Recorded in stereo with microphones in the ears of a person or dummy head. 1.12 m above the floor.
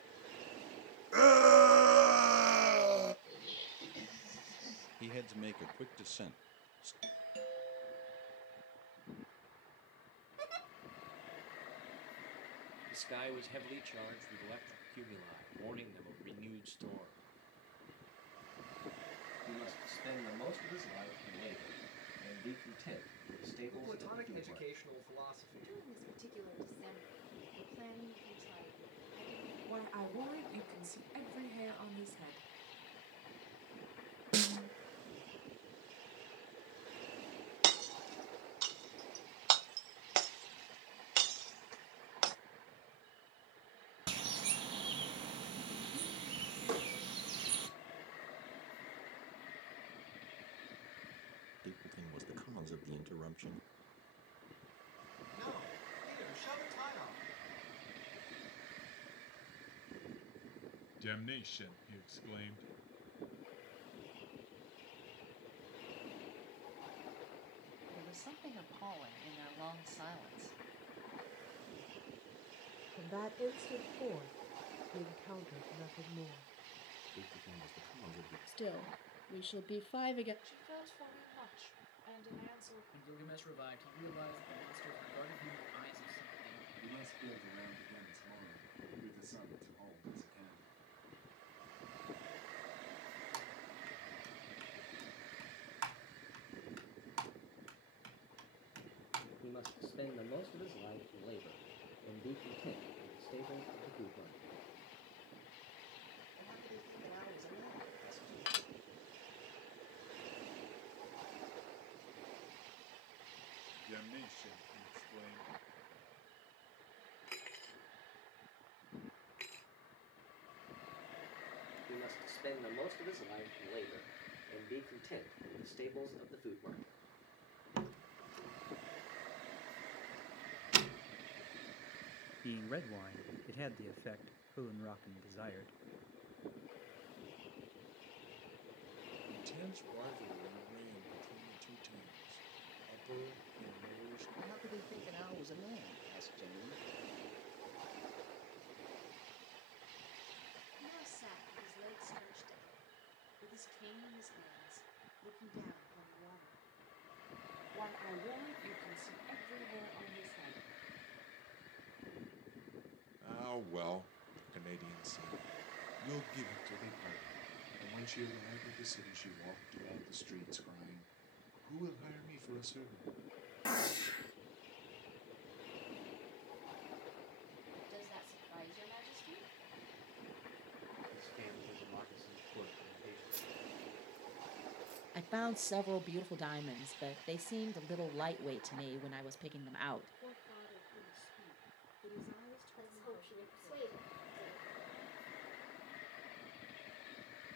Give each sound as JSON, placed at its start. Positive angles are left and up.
{"t": 1.1, "sound": "a shout", "side_deg": -75, "distance_m": 1.7}
{"t": 3.3, "sound": "laughter", "side_deg": 25, "distance_m": 4.0}
{"t": 5.0, "sound": "a man speaking", "side_deg": -35, "distance_m": 0.5}
{"t": 7.0, "sound": "a doorbell", "side_deg": -40, "distance_m": 2.0}
{"t": 10.4, "sound": "a giggle", "side_deg": -70, "distance_m": 1.3}
{"t": 12.9, "sound": "a man speaking", "side_deg": -40, "distance_m": 1.9}
{"t": 19.5, "sound": "a man speaking", "side_deg": -15, "distance_m": 6.0}
{"t": 23.7, "sound": "a man speaking", "side_deg": -75, "distance_m": 4.0}
{"t": 25.6, "sound": "a woman speaking", "side_deg": -15, "distance_m": 3.5}
{"t": 29.7, "sound": "a woman speaking", "side_deg": -65, "distance_m": 2.5}
{"t": 34.3, "sound": "a snare drum", "side_deg": -55, "distance_m": 0.8}
{"t": 37.6, "sound": "hammering", "side_deg": -55, "distance_m": 0.6}
{"t": 44.1, "sound": "a bird", "side_deg": -30, "distance_m": 0.6}
{"t": 46.7, "sound": "hammering", "side_deg": -75, "distance_m": 3.0}
{"t": 51.6, "sound": "a man speaking", "side_deg": -65, "distance_m": 0.9}
{"t": 55.4, "sound": "a man speaking", "side_deg": -85, "distance_m": 4.5}
{"t": 61.0, "sound": "a man speaking", "side_deg": 55, "distance_m": 1.1}
{"t": 68.0, "sound": "a woman speaking", "side_deg": -20, "distance_m": 1.7}
{"t": 73.0, "sound": "a woman speaking", "side_deg": -5, "distance_m": 0.9}
{"t": 77.2, "sound": "a man speaking", "side_deg": -30, "distance_m": 1.1}
{"t": 78.5, "sound": "a woman speaking", "side_deg": 35, "distance_m": 0.8}
{"t": 80.4, "sound": "a woman speaking", "side_deg": -35, "distance_m": 4.5}
{"t": 82.9, "sound": "a man speaking", "side_deg": 55, "distance_m": 1.3}
{"t": 86.8, "sound": "a man speaking", "side_deg": -50, "distance_m": 2.0}
{"t": 93.3, "sound": "typing on a keyboard", "side_deg": -75, "distance_m": 2.5}
{"t": 99.4, "sound": "a man speaking", "side_deg": 30, "distance_m": 1.0}
{"t": 106.4, "sound": "a man speaking", "side_deg": -80, "distance_m": 5.5}
{"t": 108.5, "sound": "dishes clattering", "side_deg": 65, "distance_m": 0.6}
{"t": 113.9, "sound": "a man speaking", "side_deg": -60, "distance_m": 1.3}
{"t": 117.3, "sound": "cutlery clinking", "side_deg": 10, "distance_m": 1.3}
{"t": 121.9, "sound": "a man speaking", "side_deg": 15, "distance_m": 3.5}
{"t": 127.8, "sound": "a door slam", "side_deg": -75, "distance_m": 1.1}
{"t": 132.4, "sound": "a man speaking", "side_deg": 15, "distance_m": 0.5}
{"t": 139.3, "sound": "a man speaking", "side_deg": -50, "distance_m": 1.3}
{"t": 144.4, "sound": "a man speaking", "side_deg": -20, "distance_m": 1.5}
{"t": 150.8, "sound": "a woman speaking", "side_deg": -60, "distance_m": 3.0}
{"t": 157.7, "sound": "a woman speaking", "side_deg": -20, "distance_m": 3.0}
{"t": 163.2, "sound": "a man speaking", "side_deg": -30, "distance_m": 1.1}
{"t": 166.7, "sound": "a man speaking", "side_deg": -50, "distance_m": 3.0}
{"t": 173.7, "sound": "a gunshot", "side_deg": 25, "distance_m": 1.4}
{"t": 177.8, "sound": "a woman speaking", "side_deg": -25, "distance_m": 6.5}
{"t": 181.1, "sound": "a man speaking", "side_deg": -60, "distance_m": 3.0}
{"t": 183.3, "sound": "keys jangling", "side_deg": -35, "distance_m": 6.0}
{"t": 185.1, "sound": "a woman speaking", "side_deg": -5, "distance_m": 0.9}
{"t": 190.2, "sound": "a woman speaking", "side_deg": 30, "distance_m": 2.0}
{"t": 192.8, "sound": "a woman speaking", "side_deg": 20, "distance_m": 3.0}